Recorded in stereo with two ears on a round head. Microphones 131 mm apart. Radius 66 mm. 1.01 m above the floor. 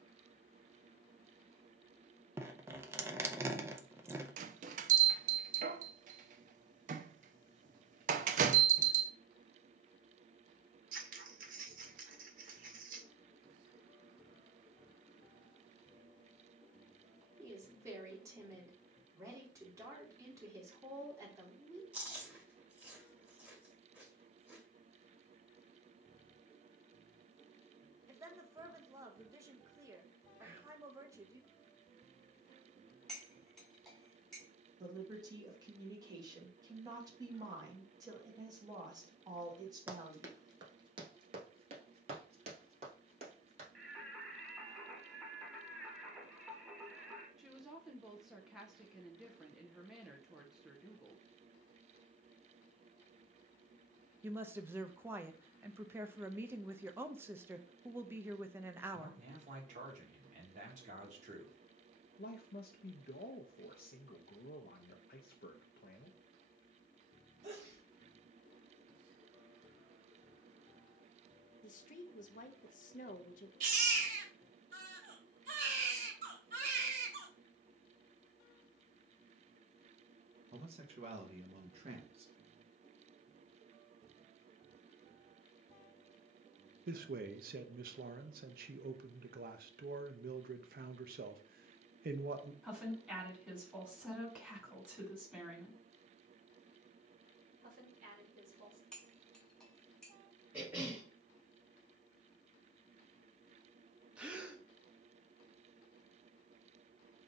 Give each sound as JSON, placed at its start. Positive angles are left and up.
{"t": 2.4, "sound": "dripping", "side_deg": -15, "distance_m": 0.5}
{"t": 4.4, "sound": "a bell", "side_deg": -55, "distance_m": 0.5}
{"t": 10.9, "sound": "scissors", "side_deg": -60, "distance_m": 1.1}
{"t": 17.4, "sound": "a woman speaking", "side_deg": -20, "distance_m": 2.0}
{"t": 21.9, "sound": "chewing", "side_deg": -10, "distance_m": 1.9}
{"t": 28.1, "sound": "a woman speaking", "side_deg": -20, "distance_m": 0.8}
{"t": 30.4, "sound": "whispering", "side_deg": -15, "distance_m": 1.4}
{"t": 33.1, "sound": "cutlery clinking", "side_deg": 5, "distance_m": 1.3}
{"t": 34.8, "sound": "a woman speaking", "side_deg": -25, "distance_m": 1.5}
{"t": 39.9, "sound": "running footsteps", "side_deg": -15, "distance_m": 1.0}
{"t": 43.8, "sound": "singing", "side_deg": 0, "distance_m": 1.4}
{"t": 47.4, "sound": "a woman speaking", "side_deg": -5, "distance_m": 0.6}
{"t": 54.2, "sound": "a woman speaking", "side_deg": -15, "distance_m": 0.6}
{"t": 58.9, "sound": "a man speaking", "side_deg": -55, "distance_m": 1.6}
{"t": 62.2, "sound": "a man speaking", "side_deg": 65, "distance_m": 0.6}
{"t": 67.4, "sound": "a sneeze", "side_deg": -50, "distance_m": 2.0}
{"t": 71.6, "sound": "a woman speaking", "side_deg": 55, "distance_m": 0.6}
{"t": 73.6, "sound": "a baby crying", "side_deg": -60, "distance_m": 2.0}
{"t": 80.5, "sound": "a man speaking", "side_deg": -45, "distance_m": 1.1}
{"t": 86.9, "sound": "a man speaking", "side_deg": -65, "distance_m": 0.7}
{"t": 92.6, "sound": "a woman speaking", "side_deg": -10, "distance_m": 2.5}
{"t": 97.6, "sound": "a woman speaking", "side_deg": -55, "distance_m": 1.9}
{"t": 98.9, "sound": "cutlery clinking", "side_deg": 5, "distance_m": 0.8}
{"t": 100.5, "sound": "a cough", "side_deg": -10, "distance_m": 1.2}
{"t": 104.2, "sound": "a gasp", "side_deg": -10, "distance_m": 0.7}